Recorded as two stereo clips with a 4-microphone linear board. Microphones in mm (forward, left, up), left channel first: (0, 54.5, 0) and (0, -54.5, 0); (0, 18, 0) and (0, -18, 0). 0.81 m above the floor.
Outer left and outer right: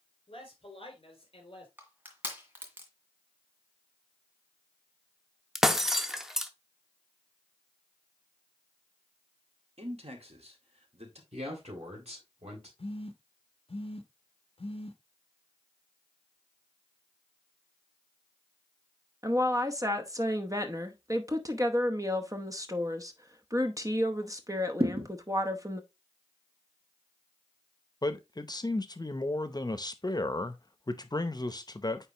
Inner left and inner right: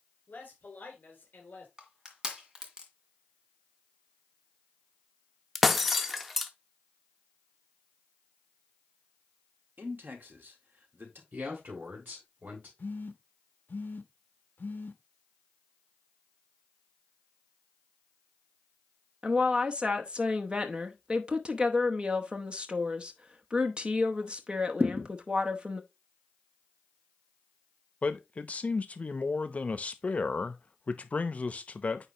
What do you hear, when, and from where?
0.3 s a man speaking: 55° left (ahead or behind), 4 m; by 1.7 s 60° left (ahead or behind), 3.5 m
1.8 s crushing: 20° right (ahead or behind), 2.0 m
5.5 s breaking glass: 5° right (ahead or behind), 0.7 m
9.8 s a man speaking: 70° right (ahead or behind), 2 m
11.3 s a man speaking: 80° right, 3 m
12.8 s a phone buzzing: 60° left (ahead or behind), 0.8 m
19.2 s a woman speaking: 30° right (ahead or behind), 0.9 m
24.8 s a thud: 60° right (ahead or behind), 1.3 m
28.0 s a man speaking: 35° left (ahead or behind), 0.7 m